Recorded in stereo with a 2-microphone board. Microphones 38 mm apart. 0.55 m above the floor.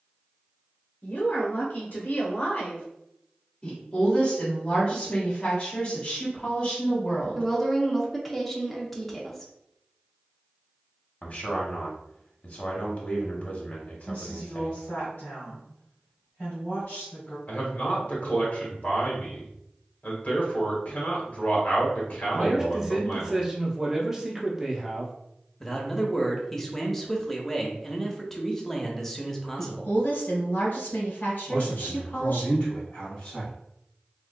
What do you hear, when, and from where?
1.0 s a woman speaking: 50° left (ahead or behind), 0.9 m; by 2.8 s 45° left (ahead or behind), 2.0 m
3.6 s a woman speaking: 25° left (ahead or behind), 1.5 m
7.3 s a woman speaking: 5° left (ahead or behind), 0.8 m
11.2 s a man speaking: 35° left (ahead or behind), 0.9 m
14.1 s a woman speaking: 50° left (ahead or behind), 1.7 m
17.5 s a man speaking: 45° left (ahead or behind), 1.5 m
22.3 s a man speaking: 20° right (ahead or behind), 0.7 m
25.6 s a man speaking: 5° left (ahead or behind), 0.7 m
29.6 s a woman speaking: 60° left (ahead or behind), 1.7 m
31.5 s a man speaking: 30° left (ahead or behind), 1.9 m